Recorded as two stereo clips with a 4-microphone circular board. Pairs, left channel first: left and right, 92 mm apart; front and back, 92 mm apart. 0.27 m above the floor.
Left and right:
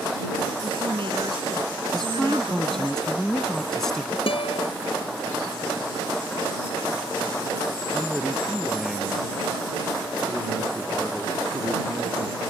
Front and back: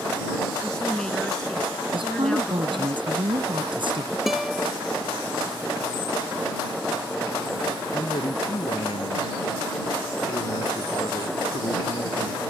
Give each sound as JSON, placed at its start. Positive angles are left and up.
{"t": 0.6, "sound": "a woman speaking", "azimuth_deg": -80}
{"t": 1.9, "sound": "a woman speaking", "azimuth_deg": 175}
{"t": 4.3, "sound": "a guitar", "azimuth_deg": 95}
{"t": 7.9, "sound": "a man speaking", "azimuth_deg": -5}